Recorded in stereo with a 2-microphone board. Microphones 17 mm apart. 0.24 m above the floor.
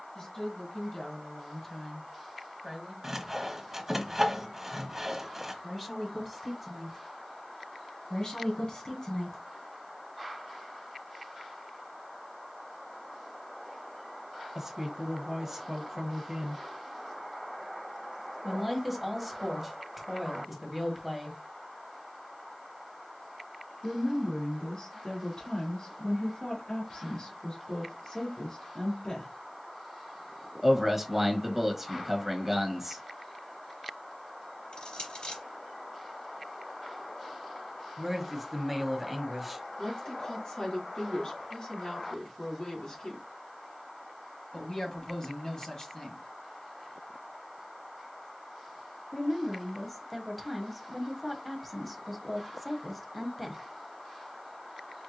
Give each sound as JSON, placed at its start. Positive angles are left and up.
{"t": 0.1, "sound": "a woman speaking", "side_deg": 40, "distance_m": 2.0}
{"t": 3.0, "sound": "sawing", "side_deg": -20, "distance_m": 0.9}
{"t": 5.6, "sound": "a woman speaking", "side_deg": 10, "distance_m": 1.3}
{"t": 8.1, "sound": "a woman speaking", "side_deg": 45, "distance_m": 2.5}
{"t": 14.6, "sound": "a woman speaking", "side_deg": -20, "distance_m": 1.0}
{"t": 18.4, "sound": "a woman speaking", "side_deg": -5, "distance_m": 1.6}
{"t": 23.8, "sound": "a woman speaking", "side_deg": 60, "distance_m": 2.0}
{"t": 30.6, "sound": "a man speaking", "side_deg": -15, "distance_m": 1.1}
{"t": 34.7, "sound": "crushing", "side_deg": 75, "distance_m": 3.0}
{"t": 38.0, "sound": "a man speaking", "side_deg": -5, "distance_m": 1.0}
{"t": 39.8, "sound": "a woman speaking", "side_deg": 55, "distance_m": 2.5}
{"t": 44.5, "sound": "a man speaking", "side_deg": 40, "distance_m": 1.5}
{"t": 49.1, "sound": "a woman speaking", "side_deg": 0, "distance_m": 1.1}